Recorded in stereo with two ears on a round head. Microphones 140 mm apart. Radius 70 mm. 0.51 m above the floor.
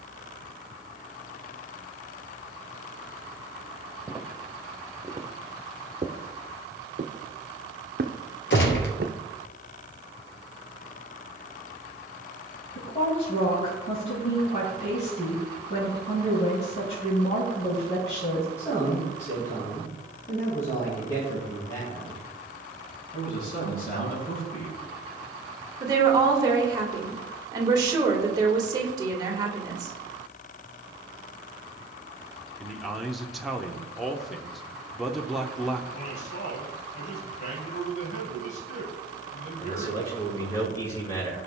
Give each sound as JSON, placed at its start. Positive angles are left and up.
{"t": 4.1, "sound": "footsteps", "side_deg": -10, "distance_m": 1.9}
{"t": 8.5, "sound": "a gunshot", "side_deg": 80, "distance_m": 2.0}
{"t": 12.8, "sound": "a woman speaking", "side_deg": 45, "distance_m": 3.0}
{"t": 18.6, "sound": "a man speaking", "side_deg": 20, "distance_m": 3.0}
{"t": 23.1, "sound": "a man speaking", "side_deg": 60, "distance_m": 4.5}
{"t": 25.8, "sound": "a woman speaking", "side_deg": -25, "distance_m": 2.0}
{"t": 32.6, "sound": "a man speaking", "side_deg": 0, "distance_m": 0.9}
{"t": 35.9, "sound": "a man speaking", "side_deg": 50, "distance_m": 2.5}
{"t": 39.6, "sound": "a man speaking", "side_deg": 25, "distance_m": 3.5}